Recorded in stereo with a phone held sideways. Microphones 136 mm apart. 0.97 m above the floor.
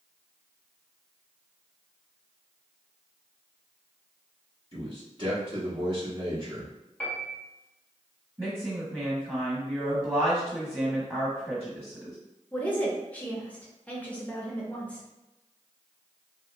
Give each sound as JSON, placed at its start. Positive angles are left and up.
{"t": 4.7, "sound": "a man speaking", "side_deg": -40, "distance_m": 1.0}
{"t": 7.0, "sound": "a piano", "side_deg": 10, "distance_m": 1.0}
{"t": 8.4, "sound": "a woman speaking", "side_deg": -15, "distance_m": 1.2}
{"t": 12.5, "sound": "a woman speaking", "side_deg": 10, "distance_m": 0.8}